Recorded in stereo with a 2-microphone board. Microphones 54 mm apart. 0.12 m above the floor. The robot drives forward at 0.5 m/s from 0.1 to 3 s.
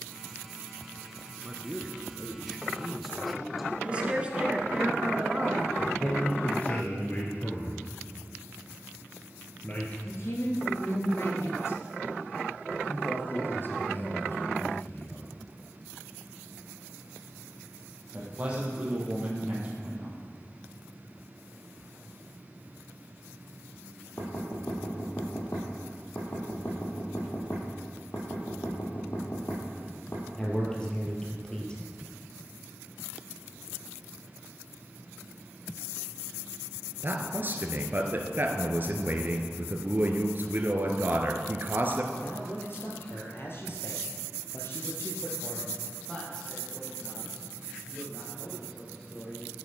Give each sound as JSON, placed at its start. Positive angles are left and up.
{"t": 1.4, "sound": "a man speaking", "side_deg": -5, "distance_m": 1.2}
{"t": 3.8, "sound": "a woman speaking", "side_deg": -20, "distance_m": 1.6}
{"t": 5.8, "sound": "a man speaking", "side_deg": 30, "distance_m": 1.8}
{"t": 10.1, "sound": "a woman speaking", "side_deg": 50, "distance_m": 2.5}
{"t": 12.9, "sound": "a man speaking", "side_deg": 40, "distance_m": 2.5}
{"t": 18.1, "sound": "a man speaking", "side_deg": -25, "distance_m": 4.0}
{"t": 24.2, "sound": "knocking", "side_deg": 45, "distance_m": 3.0}
{"t": 30.4, "sound": "a man speaking", "side_deg": 15, "distance_m": 3.0}
{"t": 37.0, "sound": "a man speaking", "side_deg": -40, "distance_m": 1.5}
{"t": 42.1, "sound": "a man speaking", "side_deg": 45, "distance_m": 2.5}
{"t": 46.1, "sound": "a man speaking", "side_deg": 15, "distance_m": 5.0}